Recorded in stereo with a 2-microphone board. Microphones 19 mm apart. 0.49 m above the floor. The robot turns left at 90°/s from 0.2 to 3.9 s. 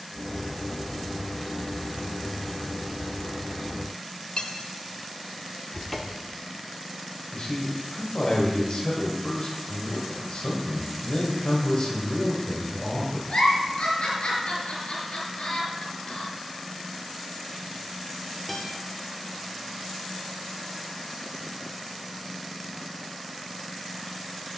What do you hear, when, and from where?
4.4 s cutlery clinking: 65° left (ahead or behind), 0.9 m
5.7 s a cupboard door: 5° left (ahead or behind), 0.7 m
7.3 s a man speaking: 60° left (ahead or behind), 2 m
13.3 s a giggle: 70° left (ahead or behind), 3.5 m
18.5 s a guitar: 10° left (ahead or behind), 1.1 m